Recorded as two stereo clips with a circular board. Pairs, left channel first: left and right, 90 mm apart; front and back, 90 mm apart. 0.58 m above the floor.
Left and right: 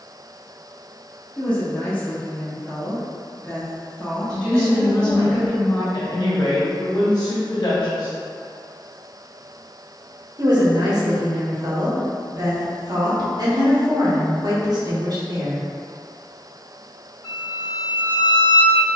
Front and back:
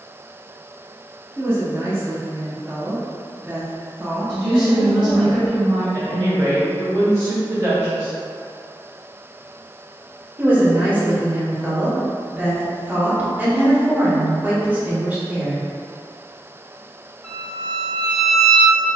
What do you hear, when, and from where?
1.4 s a woman speaking: 145° left, 1.1 m
4.3 s a woman speaking: 170° left, 1.8 m
5.9 s a woman speaking: 125° left, 1.6 m
10.4 s a woman speaking: 115° right, 1.0 m
17.2 s a violin: 110° left, 1.2 m